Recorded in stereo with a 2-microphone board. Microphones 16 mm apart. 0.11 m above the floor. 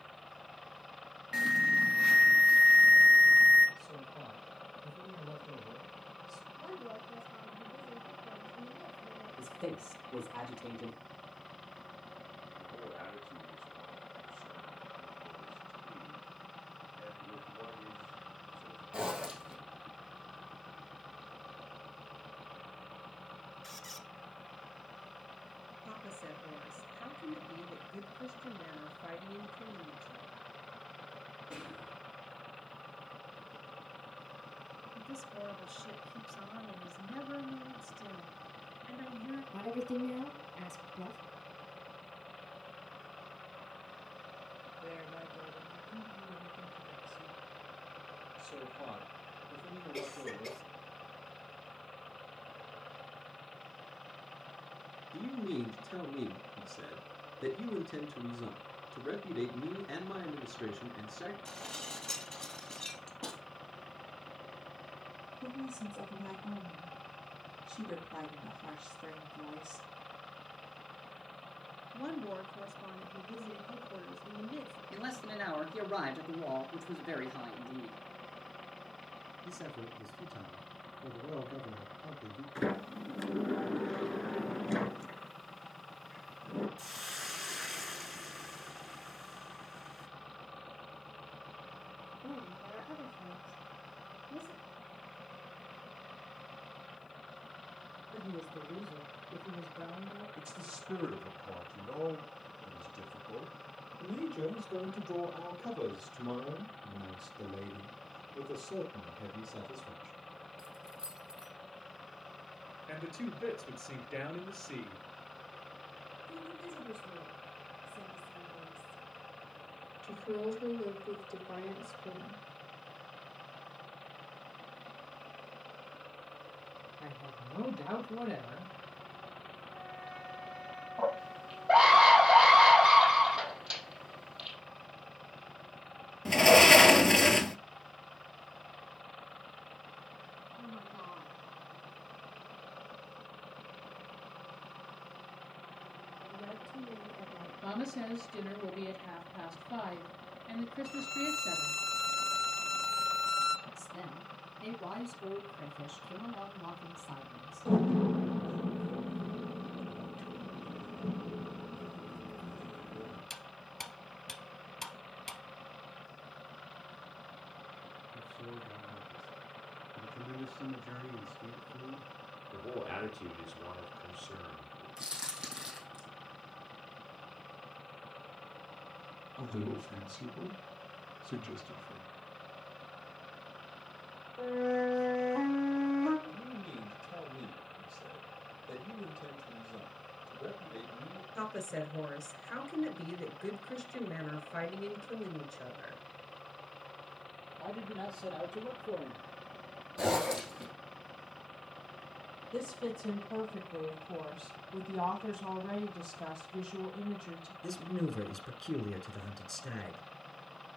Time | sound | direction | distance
1.3 | an alarm | 40° right (ahead or behind) | 2 m
3.8 | a man speaking | 30° right (ahead or behind) | 3.5 m
6.6 | a woman speaking | 50° right (ahead or behind) | 3.5 m
9.4 | a man speaking | 65° right (ahead or behind) | 3 m
12.6 | a man speaking | 60° right (ahead or behind) | 4 m
18.9 | a zipper | 70° right (ahead or behind) | 1.7 m
23.6 | a squeak | 5° left (ahead or behind) | 0.7 m
25.9 | a woman speaking | 50° right (ahead or behind) | 1.6 m
31.5 | whispering | 65° right (ahead or behind) | 3.5 m
35.0 | a woman speaking | 30° right (ahead or behind) | 1.3 m
39.5 | a woman speaking | 5° right (ahead or behind) | 1.9 m
44.8 | a woman speaking | 45° right (ahead or behind) | 2.5 m
48.4 | a man speaking | 60° right (ahead or behind) | 3 m
49.9 | a cough | centre (ahead or behind) | 1.5 m
55.1 | a man speaking | centre (ahead or behind) | 1.1 m
61.5 | dishes clattering | 30° left (ahead or behind) | 1.8 m
65.4 | a woman speaking | 35° right (ahead or behind) | 2 m
71.9 | a woman speaking | 25° right (ahead or behind) | 1.2 m
74.9 | a man speaking | 30° right (ahead or behind) | 1.5 m
79.5 | a man speaking | 15° right (ahead or behind) | 1.1 m
82.5 | a sliding door | 15° left (ahead or behind) | 1.6 m
86.8 | a hiss | 20° right (ahead or behind) | 1.1 m
92.2 | a woman speaking | 40° right (ahead or behind) | 3.5 m
98.1 | a woman speaking | 20° right (ahead or behind) | 1.9 m
100.4 | a man speaking | 70° right (ahead or behind) | 3.5 m
104.0 | a man speaking | 35° right (ahead or behind) | 2.5 m
110.6 | keys jangling | 50° right (ahead or behind) | 1.3 m
112.9 | a man speaking | 5° left (ahead or behind) | 2 m
116.3 | a woman speaking | 70° right (ahead or behind) | 3 m
120.0 | a woman speaking | 5° left (ahead or behind) | 1.8 m
127.0 | a man speaking | 55° right (ahead or behind) | 2.5 m
129.7 | a trumpet | 65° right (ahead or behind) | 5 m
131.0 | a scream | 55° right (ahead or behind) | 3.5 m
136.2 | a sliding door | 20° left (ahead or behind) | 0.5 m
140.5 | a woman speaking | 50° right (ahead or behind) | 4.5 m
146.3 | a woman speaking | 35° right (ahead or behind) | 3.5 m
147.6 | a woman speaking | 40° right (ahead or behind) | 2.0 m
150.8 | a violin | 10° right (ahead or behind) | 1.4 m
153.7 | a woman speaking | 10° right (ahead or behind) | 2.5 m
157.7 | a door slam | 70° right (ahead or behind) | 2 m
163.3 | cutlery clinking | 20° left (ahead or behind) | 1.0 m
168.1 | a man speaking | 30° right (ahead or behind) | 1.4 m
172.5 | a man speaking | 15° right (ahead or behind) | 2.5 m
175.0 | a crack | 50° right (ahead or behind) | 3 m
179.4 | a man speaking | 60° right (ahead or behind) | 3 m
184.4 | a flute | 35° right (ahead or behind) | 2 m
186.3 | a man speaking | 60° right (ahead or behind) | 4 m
191.3 | a woman speaking | 10° left (ahead or behind) | 1.6 m
197.6 | a man speaking | 55° right (ahead or behind) | 3 m
200.0 | a zipper | 55° right (ahead or behind) | 2.5 m
202.5 | a woman speaking | 55° right (ahead or behind) | 3 m
207.6 | a man speaking | 15° left (ahead or behind) | 1.1 m